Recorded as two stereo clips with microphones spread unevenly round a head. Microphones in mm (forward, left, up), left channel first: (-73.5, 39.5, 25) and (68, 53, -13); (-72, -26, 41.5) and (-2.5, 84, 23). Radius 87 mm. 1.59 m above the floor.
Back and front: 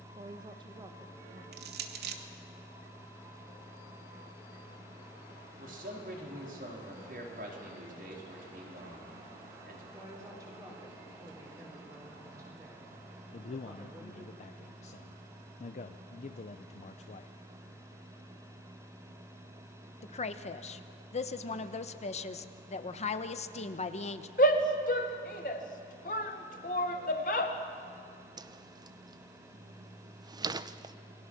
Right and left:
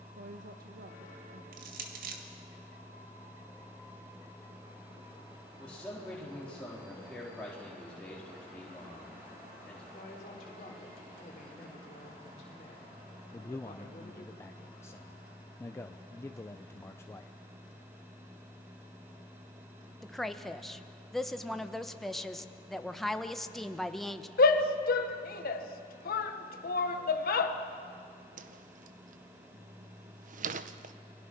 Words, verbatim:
Oh, he's not too bad. Was songwriting his song unfair progeny of his days which be gone? Why is that too bad? The blue honor will give it back to his son. Now go and give the letter to Mark's wife. The crayfish. This is one of those fishes that were highly esteemed by the ancients. Mister Penis, turn toward the mountain.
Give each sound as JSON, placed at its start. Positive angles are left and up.
{"t": 0.1, "sound": "a woman speaking", "azimuth_deg": 70, "distance_m": 1.1}
{"t": 1.5, "sound": "crushing", "azimuth_deg": 15, "distance_m": 1.7}
{"t": 5.6, "sound": "a man speaking", "azimuth_deg": -40, "distance_m": 4.0}
{"t": 9.9, "sound": "a woman speaking", "azimuth_deg": -70, "distance_m": 4.0}
{"t": 13.3, "sound": "a man speaking", "azimuth_deg": 175, "distance_m": 0.6}
{"t": 20.0, "sound": "a woman speaking", "azimuth_deg": 155, "distance_m": 1.2}
{"t": 24.4, "sound": "a shout", "azimuth_deg": -125, "distance_m": 1.7}
{"t": 28.4, "sound": "a whoosh", "azimuth_deg": 75, "distance_m": 0.7}